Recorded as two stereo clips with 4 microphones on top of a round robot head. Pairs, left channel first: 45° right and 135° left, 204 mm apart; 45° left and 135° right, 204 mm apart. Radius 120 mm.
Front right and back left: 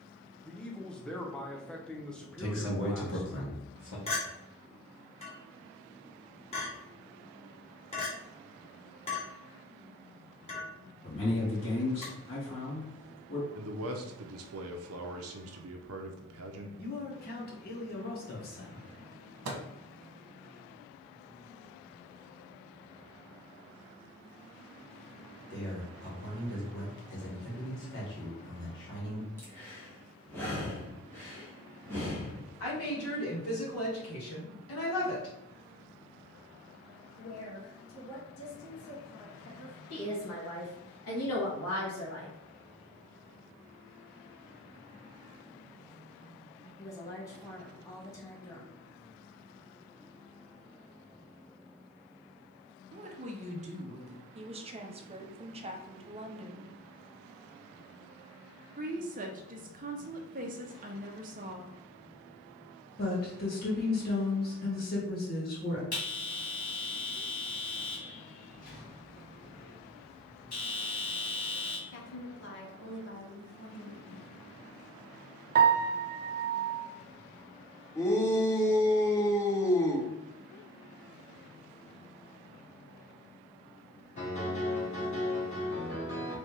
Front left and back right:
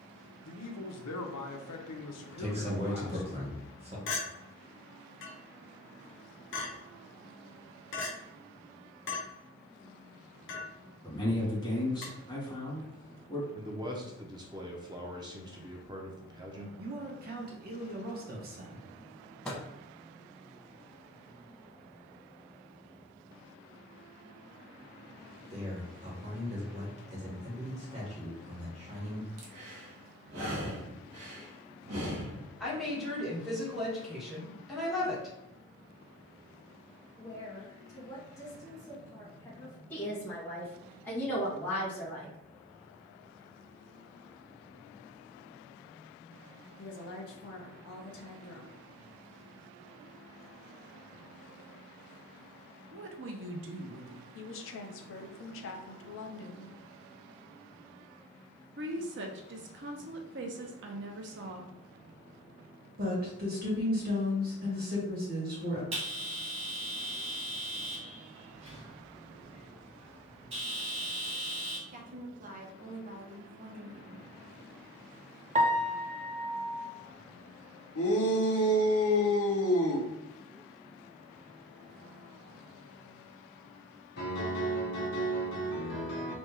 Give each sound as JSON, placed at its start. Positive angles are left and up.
{"t": 0.4, "sound": "a man speaking", "azimuth_deg": 40, "distance_m": 0.8}
{"t": 2.4, "sound": "a man speaking", "azimuth_deg": -75, "distance_m": 1.7}
{"t": 4.1, "sound": "a clink", "azimuth_deg": 15, "distance_m": 1.4}
{"t": 11.0, "sound": "a man speaking", "azimuth_deg": -25, "distance_m": 2.5}
{"t": 13.6, "sound": "a man speaking", "azimuth_deg": 155, "distance_m": 0.6}
{"t": 16.8, "sound": "a man speaking", "azimuth_deg": -90, "distance_m": 1.2}
{"t": 19.4, "sound": "a microwave", "azimuth_deg": 130, "distance_m": 0.9}
{"t": 25.5, "sound": "a man speaking", "azimuth_deg": -75, "distance_m": 2.0}
{"t": 29.4, "sound": "breathing", "azimuth_deg": -125, "distance_m": 1.2}
{"t": 32.6, "sound": "a woman speaking", "azimuth_deg": -45, "distance_m": 2.0}
{"t": 37.2, "sound": "a woman speaking", "azimuth_deg": -30, "distance_m": 2.0}
{"t": 39.9, "sound": "a woman speaking", "azimuth_deg": -35, "distance_m": 1.7}
{"t": 46.8, "sound": "a woman speaking", "azimuth_deg": 30, "distance_m": 1.7}
{"t": 52.9, "sound": "a woman speaking", "azimuth_deg": -165, "distance_m": 0.7}
{"t": 54.4, "sound": "a woman speaking", "azimuth_deg": 70, "distance_m": 0.8}
{"t": 58.8, "sound": "a woman speaking", "azimuth_deg": -170, "distance_m": 0.7}
{"t": 63.0, "sound": "a woman speaking", "azimuth_deg": -90, "distance_m": 2.0}
{"t": 65.9, "sound": "a bell", "azimuth_deg": -85, "distance_m": 1.7}
{"t": 71.9, "sound": "a woman speaking", "azimuth_deg": -80, "distance_m": 1.0}
{"t": 75.5, "sound": "a piano", "azimuth_deg": 175, "distance_m": 0.7}
{"t": 78.0, "sound": "a shout", "azimuth_deg": 30, "distance_m": 1.1}
{"t": 84.2, "sound": "a piano", "azimuth_deg": 10, "distance_m": 1.7}